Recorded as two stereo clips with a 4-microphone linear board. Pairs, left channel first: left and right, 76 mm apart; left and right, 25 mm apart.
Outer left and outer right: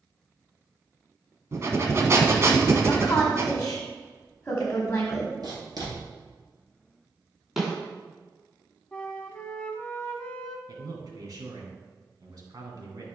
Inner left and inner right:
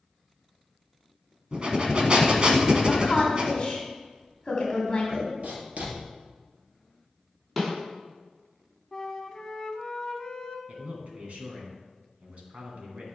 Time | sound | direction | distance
1.5 | breathing | 40° right (ahead or behind) | 1.3 m
2.9 | a woman speaking | 20° left (ahead or behind) | 1.6 m
5.4 | writing | 60° right (ahead or behind) | 3 m
7.6 | a snare drum | 5° right (ahead or behind) | 2.5 m
8.9 | a flute | 20° left (ahead or behind) | 1.0 m
10.7 | a man speaking | 55° right (ahead or behind) | 2.5 m